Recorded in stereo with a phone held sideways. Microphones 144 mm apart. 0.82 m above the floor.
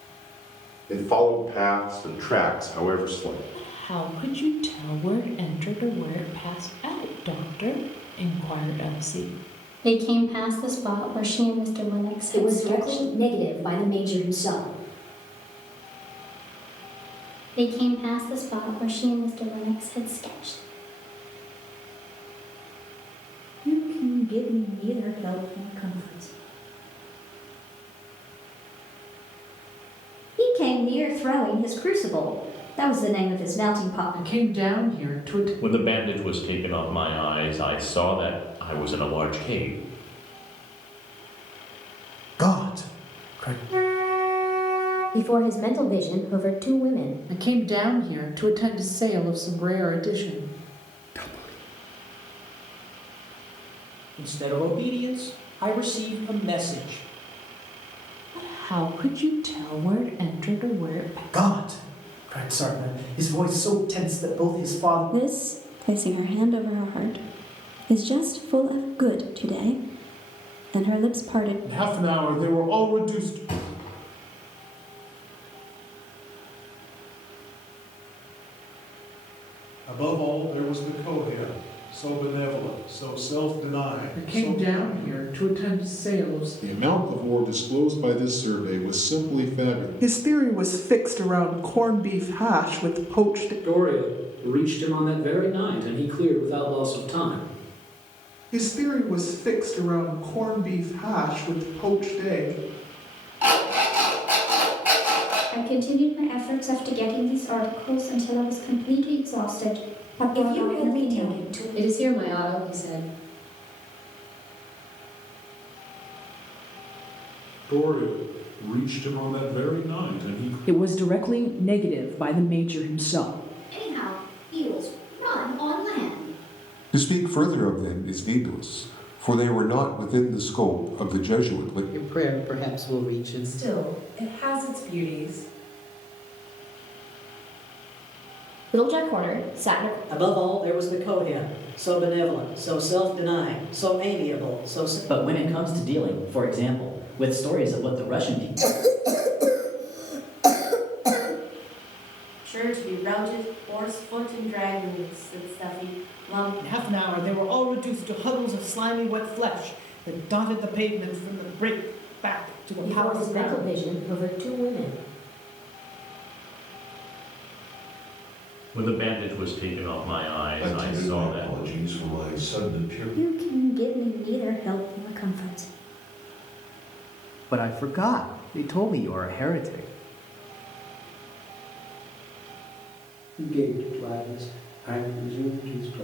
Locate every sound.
0.9 s a man speaking: 20° left (ahead or behind), 2.5 m; by 3.4 s 35° left (ahead or behind), 0.9 m
3.5 s a woman speaking: 50° left (ahead or behind), 0.8 m
9.8 s a woman speaking: 30° right (ahead or behind), 1.5 m
12.3 s a woman speaking: 25° left (ahead or behind), 2 m
17.6 s a woman speaking: 55° right (ahead or behind), 2.5 m
23.6 s a woman speaking: 20° right (ahead or behind), 1.2 m
30.4 s a woman speaking: 15° left (ahead or behind), 0.9 m
34.1 s a woman speaking: 35° right (ahead or behind), 2.5 m
35.6 s a man speaking: 40° left (ahead or behind), 0.9 m
42.4 s a man speaking: 25° left (ahead or behind), 0.6 m
43.7 s a flute: 25° right (ahead or behind), 1.3 m
45.1 s a woman speaking: 20° left (ahead or behind), 0.8 m
47.3 s a woman speaking: 25° right (ahead or behind), 0.9 m
51.1 s whispering: 15° left (ahead or behind), 0.7 m
54.2 s a man speaking: 30° right (ahead or behind), 1.2 m
58.4 s a woman speaking: 20° right (ahead or behind), 0.8 m
61.3 s a man speaking: 35° right (ahead or behind), 1.9 m
65.1 s a woman speaking: 40° right (ahead or behind), 0.6 m
71.7 s a man speaking: 35° right (ahead or behind), 1.1 m
73.5 s a thud: 40° left (ahead or behind), 2.5 m
79.9 s a man speaking: 40° left (ahead or behind), 1.9 m
84.2 s a woman speaking: 15° left (ahead or behind), 1.2 m
86.6 s a man speaking: 55° right (ahead or behind), 1.0 m
90.0 s a woman speaking: 15° right (ahead or behind), 0.8 m
93.6 s a man speaking: 60° right (ahead or behind), 2.5 m
98.5 s a woman speaking: 5° left (ahead or behind), 2.5 m
103.4 s an alarm clock: 10° right (ahead or behind), 3 m
105.5 s a woman speaking: 40° left (ahead or behind), 1.5 m
110.3 s a woman speaking: 5° left (ahead or behind), 3 m
111.8 s a woman speaking: 50° right (ahead or behind), 2.5 m
117.7 s a man speaking: 30° left (ahead or behind), 1.8 m
120.7 s a woman speaking: 10° left (ahead or behind), 0.5 m
123.7 s a woman speaking: 45° left (ahead or behind), 3 m
126.9 s a man speaking: 35° left (ahead or behind), 0.7 m
131.9 s a man speaking: 25° left (ahead or behind), 0.7 m
133.4 s a woman speaking: 75° right (ahead or behind), 3 m
138.7 s a woman speaking: 45° right (ahead or behind), 0.9 m
140.1 s a man speaking: 45° right (ahead or behind), 1.7 m
145.1 s a man speaking: 10° right (ahead or behind), 2.0 m
148.6 s a cough: 25° right (ahead or behind), 0.9 m
152.4 s a woman speaking: 65° right (ahead or behind), 2.5 m
156.6 s a man speaking: 60° right (ahead or behind), 1.0 m
162.8 s a woman speaking: 15° right (ahead or behind), 2 m
168.7 s a man speaking: 30° right (ahead or behind), 2.5 m
170.6 s a man speaking: 80° right, 2.5 m
173.2 s a woman speaking: 25° left (ahead or behind), 0.9 m
177.5 s a man speaking: 20° left (ahead or behind), 0.6 m
183.4 s a man speaking: centre (ahead or behind), 1.4 m